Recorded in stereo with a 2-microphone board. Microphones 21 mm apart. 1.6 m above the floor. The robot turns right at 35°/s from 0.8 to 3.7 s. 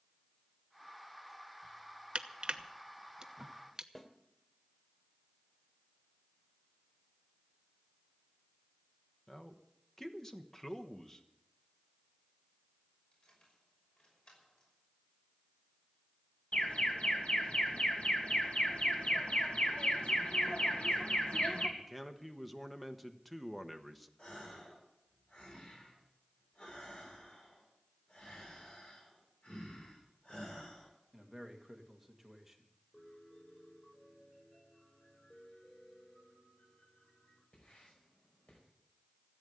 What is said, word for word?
Now, give me some clues. The canopy was ornamented too on every side. In a very critical situation.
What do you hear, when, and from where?
2.1 s crushing: 65° right (ahead or behind), 0.8 m; by 3.9 s 20° right (ahead or behind), 0.8 m
4.0 s a snare drum: 15° left (ahead or behind), 1.6 m
9.3 s a man speaking: 25° left (ahead or behind), 1.2 m
13.1 s keys jangling: 60° left (ahead or behind), 6 m
16.5 s an alarm: 80° left, 2 m
21.8 s a man speaking: 5° left (ahead or behind), 1.1 m
24.2 s a gasp: 85° left, 7 m
31.1 s a man speaking: 5° right (ahead or behind), 2.0 m
32.9 s a piano: 30° left (ahead or behind), 5.5 m
37.5 s writing: 80° left, 5 m